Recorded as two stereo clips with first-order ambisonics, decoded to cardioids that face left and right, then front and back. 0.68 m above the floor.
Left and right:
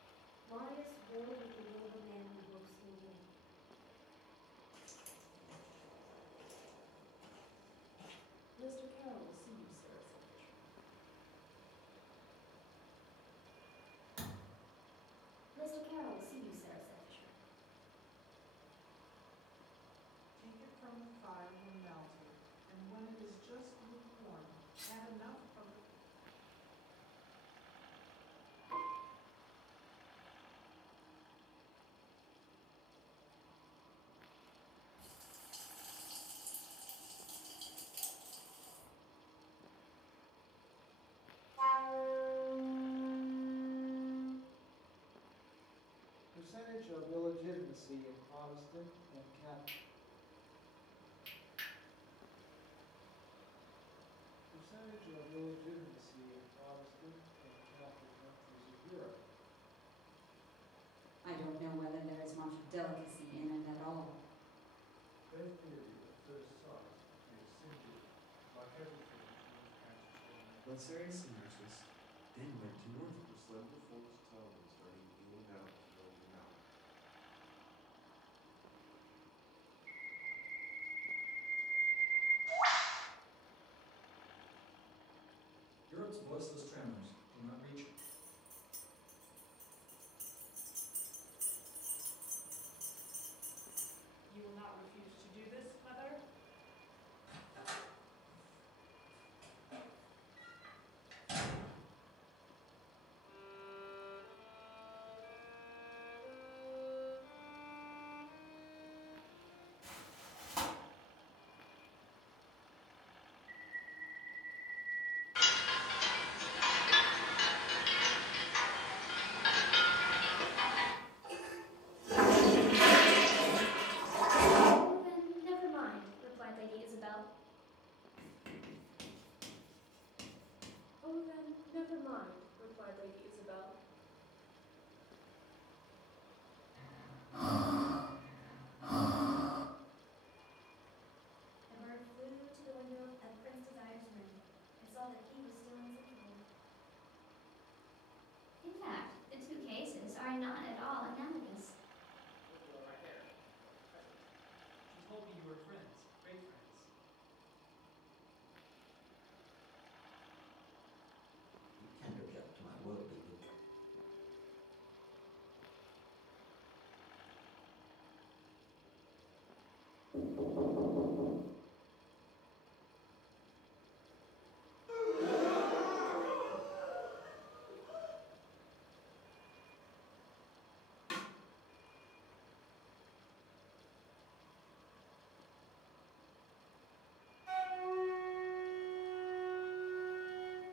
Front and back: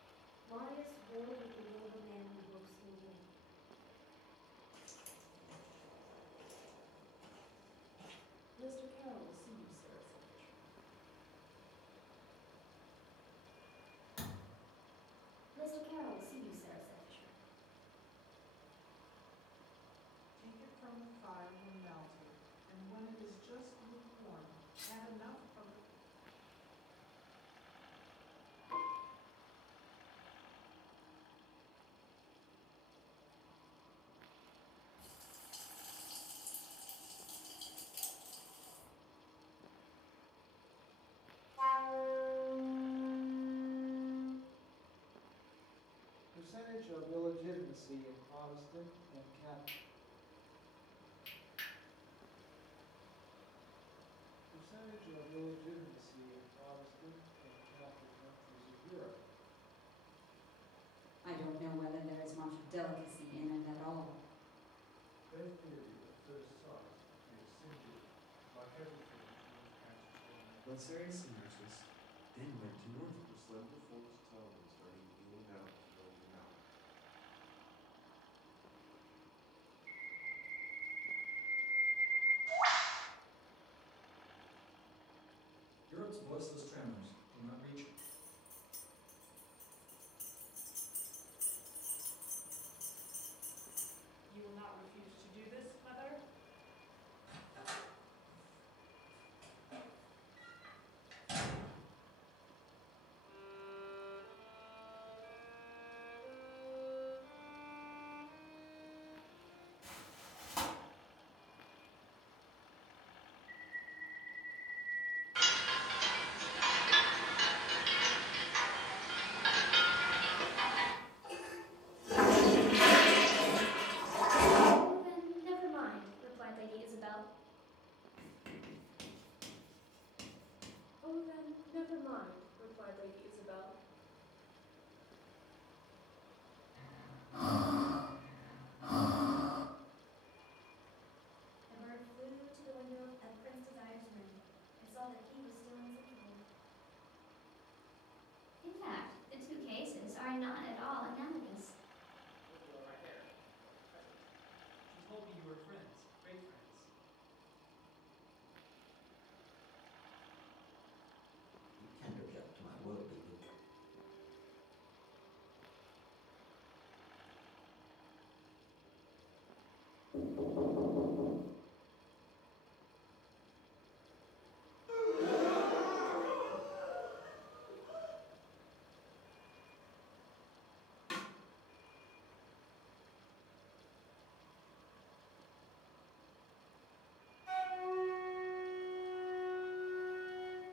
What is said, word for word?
Marius bore with the older man who worked slowly. Mister Carroll will see you, sir, said Fisher. Mister Carroll will see you, sir, said Fisher. Take it from the fire when melted, and when it is just lukewarm, add enough of it. Percentage of illegitimacy in Protestant and Catholic. Percentage of illegitimacy in Protestant and Catholic countries of Europe. I don't know whether there is much delicacy in it at all. Their theory at first sight is simply like everything was transformed. But Sirius and Ursus then went to Norfolk. The slender folks tell them starting peeling out to open out. Europe's voiceless tremors do not reach it. You will not refuse to do this, Mother? Are not at all analogous. You are right there. She told me you were friends, great friends. You can't object to my will, baby.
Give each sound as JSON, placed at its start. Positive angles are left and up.
{"t": 0.5, "sound": "a woman speaking", "azimuth_deg": -35, "distance_m": 1.0}
{"t": 4.7, "sound": "footsteps", "azimuth_deg": 5, "distance_m": 1.5}
{"t": 8.6, "sound": "a woman speaking", "azimuth_deg": 90, "distance_m": 0.6}
{"t": 14.2, "sound": "a thud", "azimuth_deg": -65, "distance_m": 1.1}
{"t": 15.6, "sound": "a woman speaking", "azimuth_deg": -120, "distance_m": 1.2}
{"t": 20.4, "sound": "a woman speaking", "azimuth_deg": -85, "distance_m": 1.4}
{"t": 24.8, "sound": "cutlery clinking", "azimuth_deg": 0, "distance_m": 0.7}
{"t": 28.7, "sound": "a piano", "azimuth_deg": -70, "distance_m": 0.8}
{"t": 35.0, "sound": "a pop", "azimuth_deg": -50, "distance_m": 1.7}
{"t": 41.6, "sound": "a flute", "azimuth_deg": -80, "distance_m": 1.4}
{"t": 46.3, "sound": "a man speaking", "azimuth_deg": 170, "distance_m": 0.9}
{"t": 49.7, "sound": "cutlery clinking", "azimuth_deg": -45, "distance_m": 1.2}
{"t": 54.5, "sound": "a man speaking", "azimuth_deg": -135, "distance_m": 1.3}
{"t": 61.2, "sound": "a woman speaking", "azimuth_deg": -70, "distance_m": 0.8}
{"t": 65.3, "sound": "a man speaking", "azimuth_deg": -125, "distance_m": 1.1}
{"t": 70.6, "sound": "a man speaking", "azimuth_deg": -110, "distance_m": 0.9}
{"t": 73.3, "sound": "a man speaking", "azimuth_deg": -80, "distance_m": 0.7}
{"t": 79.9, "sound": "a bird", "azimuth_deg": -145, "distance_m": 0.6}
{"t": 85.9, "sound": "a man speaking", "azimuth_deg": -60, "distance_m": 1.3}
{"t": 88.0, "sound": "keys jangling", "azimuth_deg": -45, "distance_m": 1.6}
{"t": 94.3, "sound": "a woman speaking", "azimuth_deg": -150, "distance_m": 0.6}
{"t": 97.3, "sound": "a dog barking", "azimuth_deg": -135, "distance_m": 0.8}
{"t": 103.2, "sound": "a violin", "azimuth_deg": 120, "distance_m": 0.6}
{"t": 109.8, "sound": "tearing paper", "azimuth_deg": -40, "distance_m": 1.1}
{"t": 113.5, "sound": "a bird", "azimuth_deg": -95, "distance_m": 1.0}
{"t": 115.3, "sound": "a chime", "azimuth_deg": 130, "distance_m": 0.6}
{"t": 119.9, "sound": "a toilet flushing", "azimuth_deg": -75, "distance_m": 0.8}
{"t": 124.8, "sound": "a woman speaking", "azimuth_deg": -160, "distance_m": 0.7}
{"t": 128.2, "sound": "writing", "azimuth_deg": -130, "distance_m": 0.7}
{"t": 131.0, "sound": "a woman speaking", "azimuth_deg": -30, "distance_m": 1.3}
{"t": 136.7, "sound": "breathing", "azimuth_deg": -5, "distance_m": 1.0}
{"t": 141.7, "sound": "a woman speaking", "azimuth_deg": 15, "distance_m": 1.6}
{"t": 148.6, "sound": "a woman speaking", "azimuth_deg": 15, "distance_m": 1.6}
{"t": 152.4, "sound": "a man speaking", "azimuth_deg": 90, "distance_m": 0.7}
{"t": 154.9, "sound": "a man speaking", "azimuth_deg": -45, "distance_m": 1.9}
{"t": 161.8, "sound": "a man speaking", "azimuth_deg": -35, "distance_m": 1.7}
{"t": 163.4, "sound": "a clink", "azimuth_deg": -50, "distance_m": 1.2}
{"t": 170.1, "sound": "knocking", "azimuth_deg": -20, "distance_m": 0.8}
{"t": 174.9, "sound": "a gasp", "azimuth_deg": 0, "distance_m": 0.7}
{"t": 181.1, "sound": "a snare drum", "azimuth_deg": 65, "distance_m": 0.8}
{"t": 187.5, "sound": "a flute", "azimuth_deg": -35, "distance_m": 1.6}